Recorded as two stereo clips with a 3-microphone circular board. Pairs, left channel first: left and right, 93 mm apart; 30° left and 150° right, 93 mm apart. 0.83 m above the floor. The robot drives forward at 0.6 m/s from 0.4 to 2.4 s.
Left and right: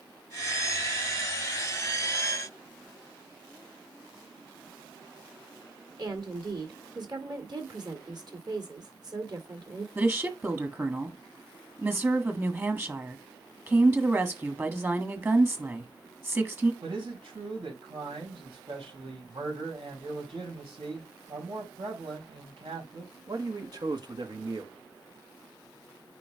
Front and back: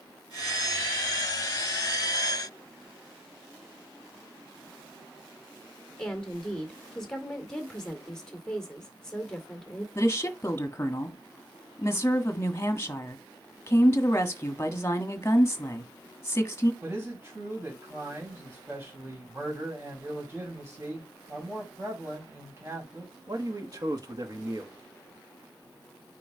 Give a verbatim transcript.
And indeed, his government did present these two phases, so differently that a shipbuilder colonel, Meserve of New Hampshire, came to the rescue by designing a gun sleigh. sixteen But is it true that crimes, especially murder and illegitimacy, are more prevalent in Catholic? Why do you eat toast with every meal?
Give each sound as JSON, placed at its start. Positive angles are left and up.
{"t": 6.0, "sound": "a woman speaking", "azimuth_deg": -55, "distance_m": 2.0}
{"t": 9.9, "sound": "a woman speaking", "azimuth_deg": -25, "distance_m": 1.6}
{"t": 16.8, "sound": "a man speaking", "azimuth_deg": -85, "distance_m": 6.0}
{"t": 23.3, "sound": "a man speaking", "azimuth_deg": -115, "distance_m": 1.6}